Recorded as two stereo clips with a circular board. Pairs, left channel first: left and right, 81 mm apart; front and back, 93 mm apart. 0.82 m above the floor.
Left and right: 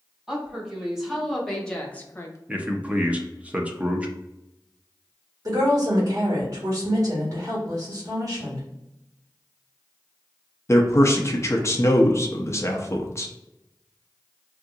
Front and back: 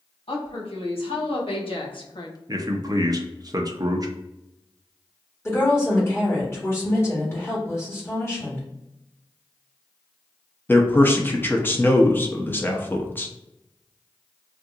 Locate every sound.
0.3 s a woman speaking: 10° right, 1.8 m; by 2.4 s 40° left, 0.7 m
2.5 s a man speaking: 155° right, 0.5 m
5.5 s a woman speaking: 60° right, 1.8 m
10.7 s a man speaking: 60° left, 0.7 m